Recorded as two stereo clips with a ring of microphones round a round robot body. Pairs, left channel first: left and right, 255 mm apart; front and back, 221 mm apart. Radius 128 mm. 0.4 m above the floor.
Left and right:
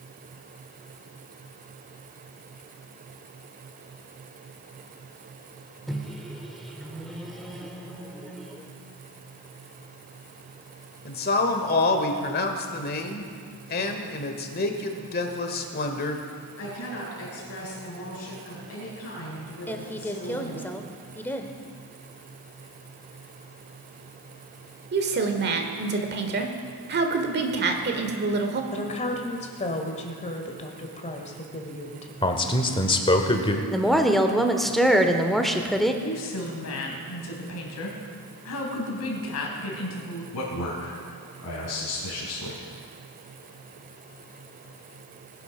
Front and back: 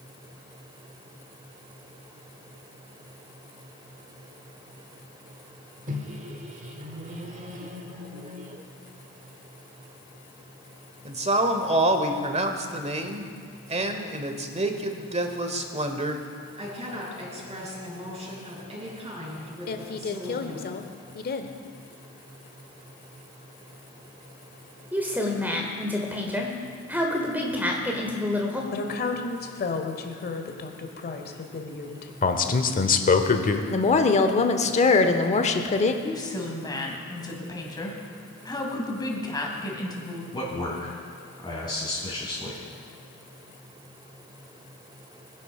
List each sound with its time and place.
5.9 s a microwave: straight behind, 1.3 m
11.1 s a man speaking: 130° left, 1.4 m
16.6 s a woman speaking: 120° left, 6 m
19.7 s a woman speaking: 10° left, 1.1 m
24.9 s a woman speaking: 100° right, 1.4 m
28.7 s a woman speaking: 30° left, 1.6 m
32.2 s a man speaking: 30° left, 1.2 m
33.7 s a woman speaking: straight ahead, 0.9 m
36.0 s a woman speaking: 70° left, 3 m
40.3 s a man speaking: 70° left, 3 m